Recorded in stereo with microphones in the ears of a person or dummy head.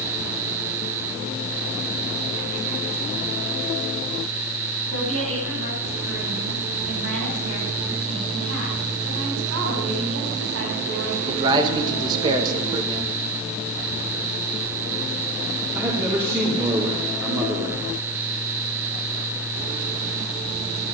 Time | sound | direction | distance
4.9 | a woman speaking | 75° right (ahead or behind) | 7 m
11.3 | a man speaking | 25° right (ahead or behind) | 1.4 m
15.8 | a man speaking | 15° right (ahead or behind) | 2.5 m